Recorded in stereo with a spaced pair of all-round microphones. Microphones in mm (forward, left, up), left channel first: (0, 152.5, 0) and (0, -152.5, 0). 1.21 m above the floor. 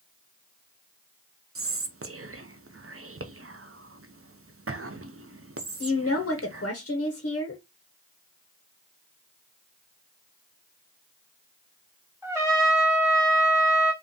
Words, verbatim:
Student radio Cummings. Do you know what the question is here?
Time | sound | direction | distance
1.6 | whispering | 45° right (ahead or behind) | 0.5 m
5.8 | a woman speaking | 45° left (ahead or behind) | 0.6 m
12.2 | a trumpet | 10° right (ahead or behind) | 0.8 m